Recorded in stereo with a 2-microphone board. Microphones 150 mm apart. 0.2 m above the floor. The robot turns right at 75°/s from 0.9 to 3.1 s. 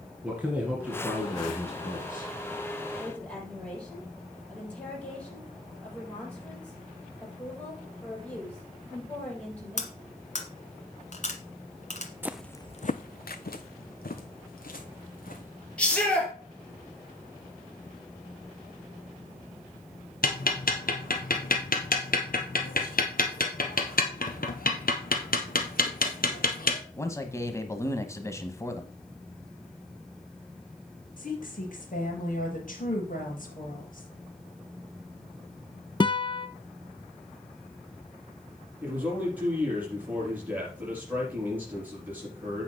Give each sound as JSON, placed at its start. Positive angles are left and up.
{"t": 0.2, "sound": "a man speaking", "azimuth_deg": -10, "distance_m": 2.5}
{"t": 3.0, "sound": "a woman speaking", "side_deg": 15, "distance_m": 7.0}
{"t": 9.8, "sound": "cutlery clinking", "side_deg": 55, "distance_m": 1.6}
{"t": 12.2, "sound": "footsteps", "side_deg": -15, "distance_m": 0.6}
{"t": 15.8, "sound": "a shout", "side_deg": 10, "distance_m": 4.5}
{"t": 20.2, "sound": "ticking", "side_deg": 75, "distance_m": 1.8}
{"t": 27.0, "sound": "a man speaking", "side_deg": 20, "distance_m": 1.0}
{"t": 31.2, "sound": "a woman speaking", "side_deg": 65, "distance_m": 4.5}
{"t": 36.0, "sound": "a guitar", "side_deg": 35, "distance_m": 0.5}
{"t": 38.8, "sound": "a man speaking", "side_deg": -10, "distance_m": 6.0}